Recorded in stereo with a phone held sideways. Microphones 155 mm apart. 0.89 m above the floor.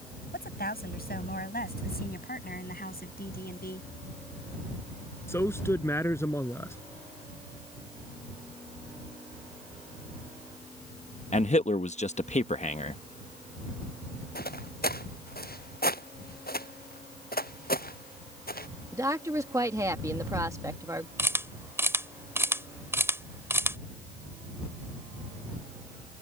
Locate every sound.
0.3 s a woman speaking: 80° left; by 3.9 s 75° left (ahead or behind)
5.3 s a man speaking: 15° left (ahead or behind)
11.3 s a man speaking: 50° left (ahead or behind)
14.3 s footsteps: 85° left; by 18.7 s 75° left (ahead or behind)
18.9 s a woman speaking: 20° right (ahead or behind)
21.2 s a camera shutter: 15° right (ahead or behind)